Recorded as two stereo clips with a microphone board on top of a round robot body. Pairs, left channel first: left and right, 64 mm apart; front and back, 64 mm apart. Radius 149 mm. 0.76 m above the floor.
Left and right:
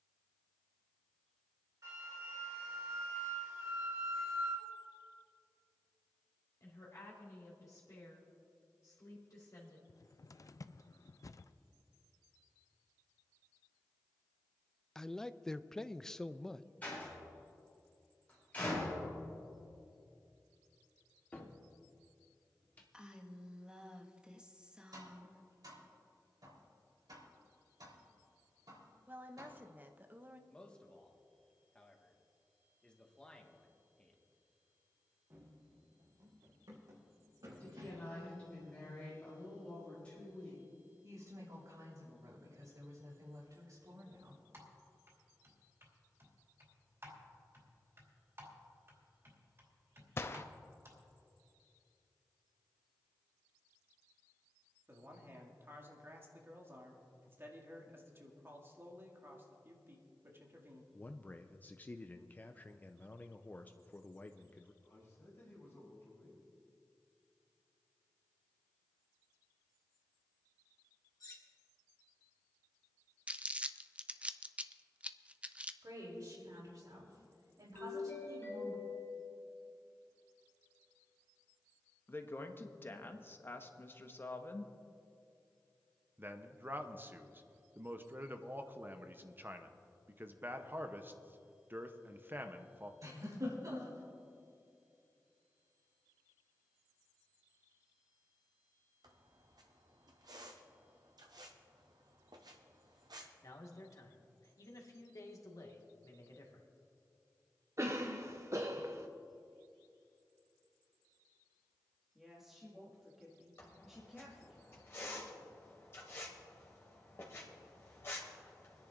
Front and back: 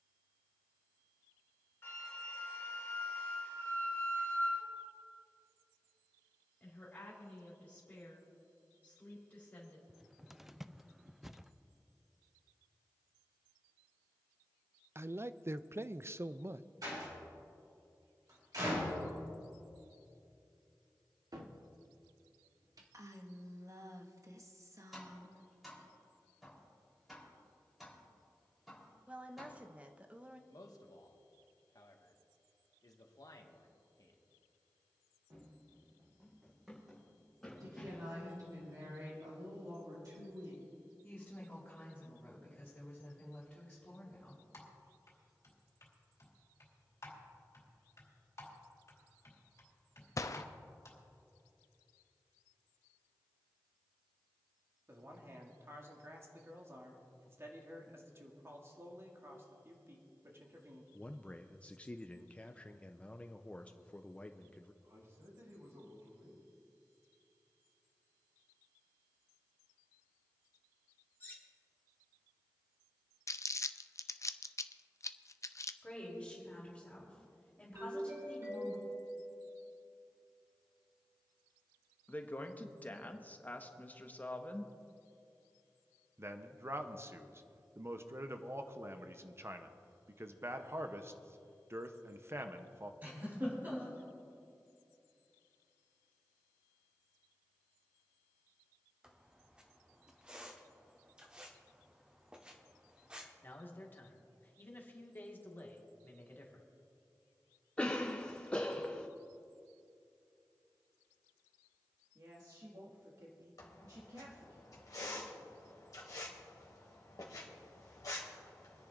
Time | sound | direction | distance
1.8 | a flute | 55° right | 2 m
6.6 | a woman speaking | 65° left | 3 m
9.9 | a cupboard door | 95° left | 0.5 m
14.9 | a man speaking | 170° left | 0.5 m
16.8 | a door slam | 155° left | 5.5 m
21.3 | a cupboard door | 155° left | 1.3 m
22.9 | a woman speaking | 165° right | 1.6 m
24.9 | tapping | 90° right | 3.5 m
29.1 | a woman speaking | 125° right | 1.0 m
30.5 | a man speaking | 15° left | 1.6 m
35.3 | running footsteps | 135° right | 3 m
37.6 | a woman speaking | 160° left | 5 m
41.0 | a woman speaking | 80° right | 4 m
44.5 | typing on a keyboard | 45° right | 3 m
50.2 | a gunshot | 40° left | 0.5 m
54.9 | a man speaking | 140° right | 2 m
60.9 | a man speaking | 55° left | 0.7 m
64.8 | a man speaking | 140° left | 5.5 m
71.2 | cutlery clinking | 60° left | 1.6 m
73.3 | crumpling | 25° right | 0.6 m
75.8 | a woman speaking | 70° right | 3.5 m
77.8 | a doorbell | 140° left | 4.5 m
82.1 | a woman speaking | 55° left | 1.2 m
86.2 | a man speaking | 140° right | 0.8 m
93.0 | a giggle | 120° right | 4 m
99.0 | a squeak | 105° right | 0.7 m
103.4 | a man speaking | 55° left | 1.7 m
107.8 | a cough | 70° right | 0.8 m
112.2 | a woman speaking | 175° right | 1.9 m
113.6 | a squeak | 35° left | 1.6 m